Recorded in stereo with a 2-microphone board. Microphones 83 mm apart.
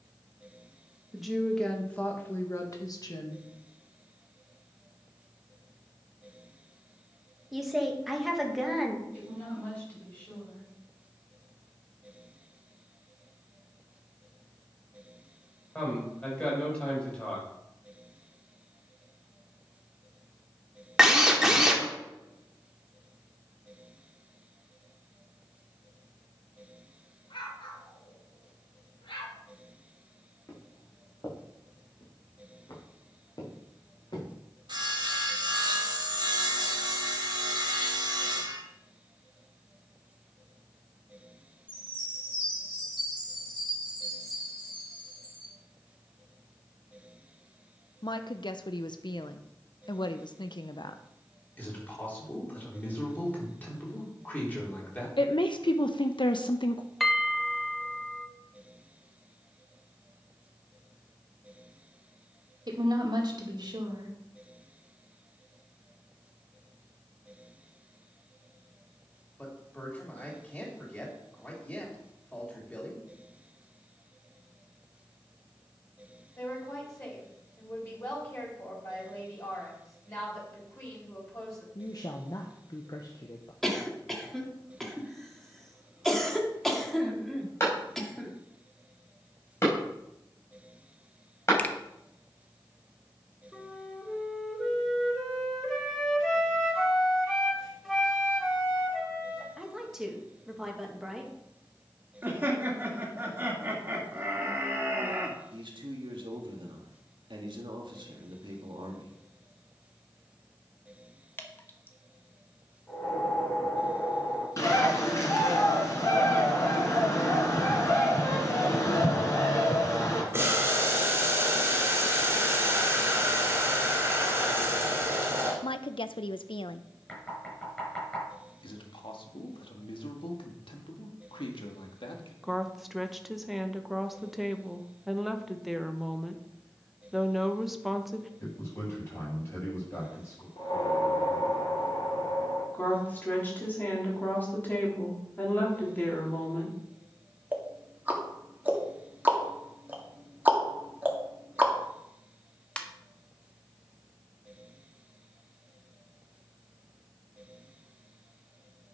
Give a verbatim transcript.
The Jew again thoughtfully rubbed his chin. You say, I have a gun. It will not much, to be sure. Come, I've got no time to talk. Mike could guess what he was feeling and what he was thinking about. Is it possible that a miserable, contemptible creature like that... It makes people think there is something... It will not much, to be sure. But, Bertram, I can't forget, quite yet, faltered Billy. They were quite safe, and would be well cared for by Lady Aurex, now that the queen who opposed them... You shall not be persecuted by... I'd like to, replied Button-Bright. He's two years older now, and he's an officer in the Papal Army. Mike could guess what he was feeling. Is it possible that a miserable, contemptible creature like that can... Garth stretched his hand across the table and left it there a moment, though no responsive... It was winter time and Teddy was back at school. Garth stretched his hand across the table and left it there a moment.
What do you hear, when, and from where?
1.1 s a woman speaking: 5° right (ahead or behind), 2 m; by 3.4 s 60° left (ahead or behind), 1.8 m
7.5 s a woman speaking: centre (ahead or behind), 1.7 m
9.1 s a woman speaking: 20° left (ahead or behind), 6 m
15.8 s a man speaking: 15° left (ahead or behind), 6 m
21.0 s a drill: 5° right (ahead or behind), 1.5 m
27.3 s an explosion: 80° left, 3 m
30.5 s footsteps: 30° left (ahead or behind), 4 m; by 34.3 s 50° left (ahead or behind), 5.5 m
34.7 s sawing: 60° right (ahead or behind), 1.5 m
41.7 s a chime: 65° left (ahead or behind), 4 m
48.0 s a woman speaking: 60° left (ahead or behind), 0.6 m
51.6 s a man speaking: 20° left (ahead or behind), 4 m
55.2 s a woman speaking: 70° left (ahead or behind), 0.7 m
57.0 s a bell: centre (ahead or behind), 1.1 m
62.7 s a woman speaking: 55° right (ahead or behind), 2 m
69.4 s a man speaking: 15° left (ahead or behind), 3.5 m
76.4 s a woman speaking: 35° left (ahead or behind), 3.5 m
81.8 s a man speaking: 50° left (ahead or behind), 0.9 m
83.6 s a cough: 5° left (ahead or behind), 2.5 m
87.6 s a clap: 30° left (ahead or behind), 5 m
91.6 s a finger snap: 15° left (ahead or behind), 0.8 m
93.5 s a flute: centre (ahead or behind), 2.5 m
99.6 s a woman speaking: 5° right (ahead or behind), 1.9 m
102.2 s laughter: 20° right (ahead or behind), 2.5 m
105.5 s a man speaking: 70° right (ahead or behind), 1.9 m
111.4 s dripping: 25° left (ahead or behind), 1.1 m
112.9 s a whoosh: 20° left (ahead or behind), 6 m
114.6 s a bird: 35° left (ahead or behind), 2.5 m
120.3 s boiling: 30° right (ahead or behind), 2.5 m
125.6 s a woman speaking: 85° left, 0.6 m
127.1 s knocking: 10° left (ahead or behind), 5.5 m
128.6 s a man speaking: 80° left, 1.7 m
132.4 s a woman speaking: centre (ahead or behind), 1.0 m
138.4 s a man speaking: 30° left (ahead or behind), 6.5 m
140.6 s a whoosh: 70° left (ahead or behind), 2.5 m
142.7 s a woman speaking: 25° left (ahead or behind), 3.5 m
147.5 s ticking: 20° right (ahead or behind), 1.7 m
152.8 s a ringtone: 15° left (ahead or behind), 1.3 m